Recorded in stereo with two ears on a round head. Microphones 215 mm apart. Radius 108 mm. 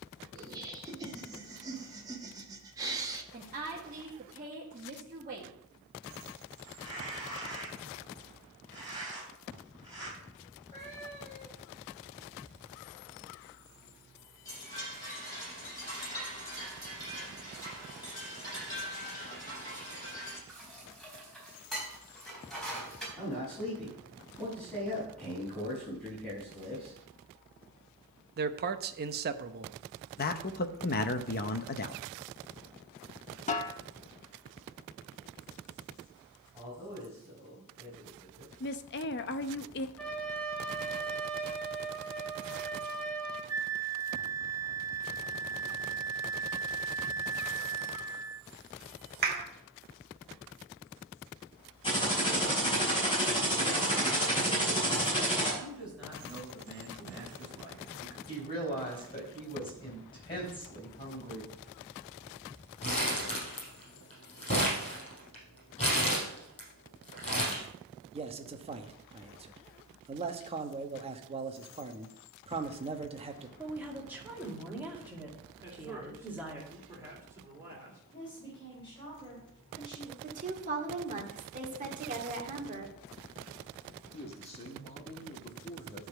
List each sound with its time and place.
0.3 s laughter: 15° right (ahead or behind), 3 m
3.3 s a woman speaking: 35° right (ahead or behind), 1.5 m
6.7 s tearing paper: 20° right (ahead or behind), 3.5 m
10.7 s a cat meowing: 10° left (ahead or behind), 6.5 m
14.4 s a chime: 15° left (ahead or behind), 6.5 m
20.5 s dishes clattering: centre (ahead or behind), 4 m
23.2 s a man speaking: 5° left (ahead or behind), 5.5 m
28.4 s a man speaking: 40° right (ahead or behind), 0.7 m
30.2 s a man speaking: 40° left (ahead or behind), 0.7 m
33.5 s a snare drum: 30° left (ahead or behind), 0.8 m
36.5 s a man speaking: 15° right (ahead or behind), 4.5 m
38.6 s a woman speaking: 45° left (ahead or behind), 0.6 m
40.0 s a trumpet: 5° left (ahead or behind), 5 m
43.5 s a flute: 15° right (ahead or behind), 0.5 m
49.2 s a clap: 40° right (ahead or behind), 1.4 m
51.8 s typing on a keyboard: 20° left (ahead or behind), 6.5 m
55.6 s a man speaking: 5° right (ahead or behind), 5.5 m
58.3 s a woman speaking: 20° left (ahead or behind), 4.5 m
62.8 s crumpling: 25° left (ahead or behind), 4.5 m
68.1 s a man speaking: 25° right (ahead or behind), 0.9 m
73.6 s a woman speaking: 10° right (ahead or behind), 2 m
75.6 s a man speaking: 10° right (ahead or behind), 3 m
78.1 s a woman speaking: 20° left (ahead or behind), 3 m
80.2 s a woman speaking: 35° right (ahead or behind), 1.8 m
84.1 s a man speaking: 25° left (ahead or behind), 1.7 m